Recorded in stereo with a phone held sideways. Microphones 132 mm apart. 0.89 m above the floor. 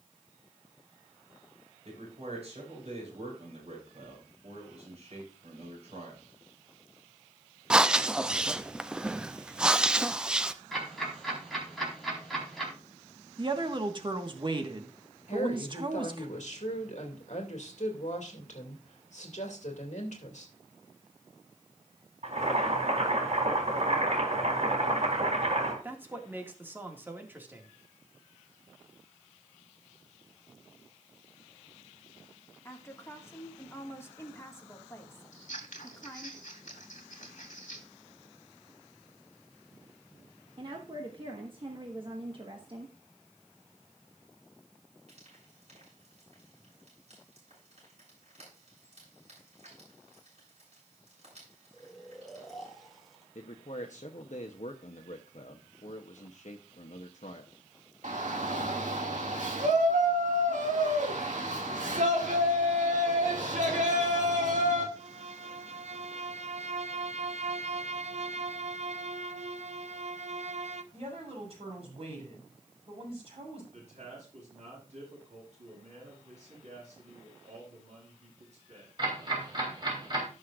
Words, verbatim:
It required several days' work on the Red Cloud before it was in shape for another trial. The other little turtles waited, but when his toe was he was shrewd and understood Washington, suggested an interest. That's what makes the song so interesting. After crossing an almost impassable place, he climbed. In outward appearance, Henry was uninteresting. It required several days' work on the Red Cloud before it was in shape for another trial. The other little turtles waited, but when his toe was... The task was not difficult to a man of his sagacity with all the money he could spend.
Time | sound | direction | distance
1.9 | a man speaking | 55° right (ahead or behind) | 6 m
7.7 | breathing | 5° right (ahead or behind) | 0.5 m
10.7 | ticking | centre (ahead or behind) | 4.5 m
13.4 | a woman speaking | 35° right (ahead or behind) | 1.5 m
15.3 | a woman speaking | 60° left (ahead or behind) | 2.5 m
22.2 | boiling | 55° right (ahead or behind) | 4 m
25.8 | a man speaking | 15° right (ahead or behind) | 2.0 m
32.6 | a woman speaking | 20° left (ahead or behind) | 1.9 m
35.3 | scissors | 70° left (ahead or behind) | 2 m
40.6 | a woman speaking | 40° right (ahead or behind) | 1.3 m
45.1 | frying | 55° right (ahead or behind) | 7.5 m
51.7 | snoring | centre (ahead or behind) | 2.5 m
53.4 | a man speaking | 65° left (ahead or behind) | 0.9 m
58.0 | a shout | 70° right (ahead or behind) | 2 m
65.0 | a violin | 55° right (ahead or behind) | 0.6 m
70.9 | a woman speaking | 50° right (ahead or behind) | 6.5 m
73.7 | a man speaking | 55° right (ahead or behind) | 7.5 m
79.0 | ticking | 40° right (ahead or behind) | 3.5 m